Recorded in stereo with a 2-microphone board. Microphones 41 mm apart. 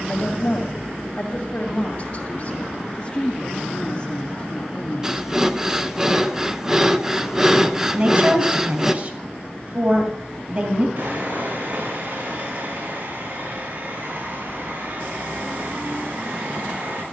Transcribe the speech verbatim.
I don't know. I prefer not to do so. The stranger reminds me of my Nature Spanish for they knew.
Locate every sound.
0.1 s a woman speaking: 40° left (ahead or behind), 4.5 m
3.0 s a woman speaking: 30° left (ahead or behind), 1.4 m
5.0 s breathing: 10° right (ahead or behind), 0.7 m
7.9 s a woman speaking: 45° right (ahead or behind), 2.0 m
11.0 s sawing: 70° right (ahead or behind), 6 m